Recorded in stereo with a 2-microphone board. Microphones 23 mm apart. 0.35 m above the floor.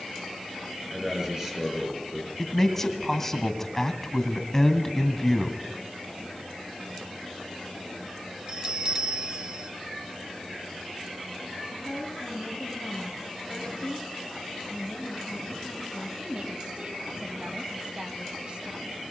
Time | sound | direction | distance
0.9 | a man speaking | 25° right (ahead or behind) | 6.5 m
2.4 | a man speaking | 15° left (ahead or behind) | 2 m
8.5 | a bell | 35° right (ahead or behind) | 1.3 m
11.7 | a woman speaking | 30° left (ahead or behind) | 6.5 m
16.2 | a woman speaking | 50° right (ahead or behind) | 3 m